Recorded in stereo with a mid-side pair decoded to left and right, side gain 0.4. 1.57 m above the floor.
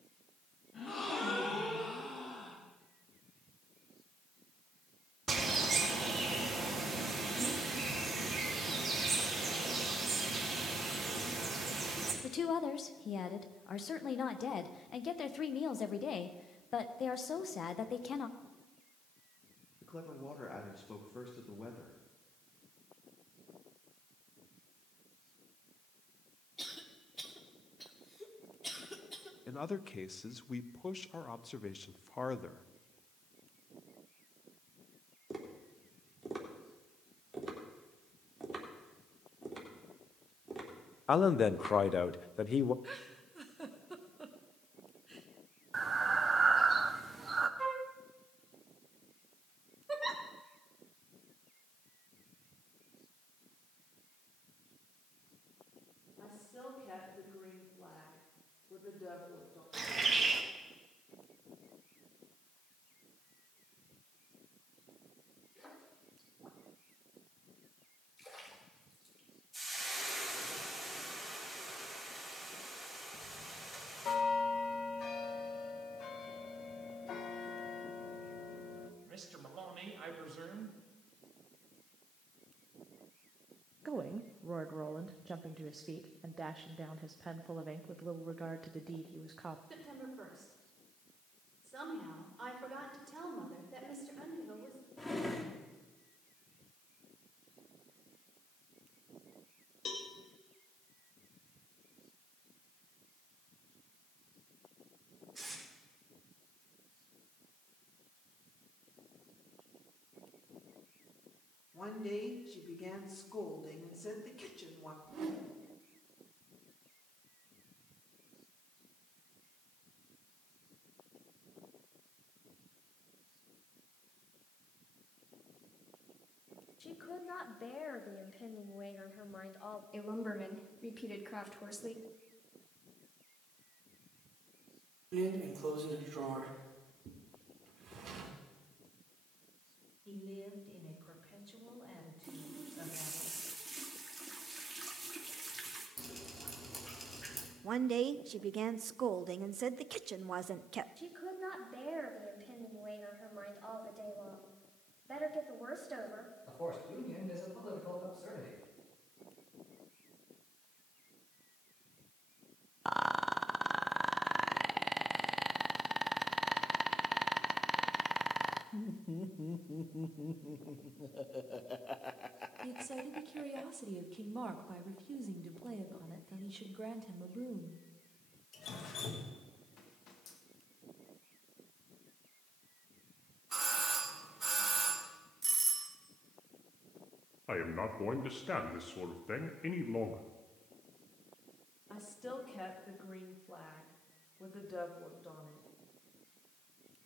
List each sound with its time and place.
0.7 s a gasp: 45° left, 4.5 m
5.3 s a bird: 40° right, 4 m
12.2 s a woman speaking: 60° left, 1.1 m
19.8 s a man speaking: 35° left, 1.6 m
26.6 s a cough: 5° left, 3 m
29.5 s a man speaking: 35° left, 0.7 m
35.3 s tapping: 25° right, 3 m
41.1 s a man speaking: 50° left, 0.6 m
42.8 s a giggle: 25° right, 1.3 m
45.7 s breathing: 40° right, 0.8 m
47.6 s a flute: 30° right, 1.1 m
49.9 s a giggle: 20° right, 2.5 m
56.2 s a woman speaking: 30° left, 4 m
59.7 s a bird: 35° right, 2.5 m
65.5 s a splash: 20° left, 6 m
69.5 s frying: 5° left, 5 m
73.1 s a bell: 65° left, 1.4 m
79.0 s a man speaking: 65° right, 2 m
83.8 s a woman speaking: 35° right, 0.8 m
89.7 s a woman speaking: 35° right, 4.5 m
95.0 s a drawer: 20° left, 2.5 m
99.8 s a cowbell: 65° left, 2 m
105.3 s tape being pulled: 15° right, 5 m
111.7 s a woman speaking: 30° left, 4 m
115.0 s a whoosh: 60° right, 4 m
126.8 s a woman speaking: 45° left, 1.8 m
129.9 s a woman speaking: 15° left, 2 m
135.1 s a drawer: 70° right, 2.5 m
140.1 s a woman speaking: 5° left, 6.5 m
142.2 s a running tap: 20° right, 2 m
146.0 s dripping: straight ahead, 3 m
147.6 s a woman speaking: 65° right, 0.5 m
151.0 s a woman speaking: 15° right, 3 m
156.5 s a man speaking: 35° left, 6.5 m
162.8 s a rattle: 5° right, 0.6 m
168.7 s laughter: 20° left, 1.1 m
172.6 s a woman speaking: 40° right, 1.8 m
178.5 s dripping: 70° left, 1.7 m
183.5 s a doorbell: 40° right, 3 m
185.4 s a doorbell: 30° right, 2 m
187.5 s a man speaking: 35° left, 1.1 m
191.9 s a woman speaking: 20° left, 3 m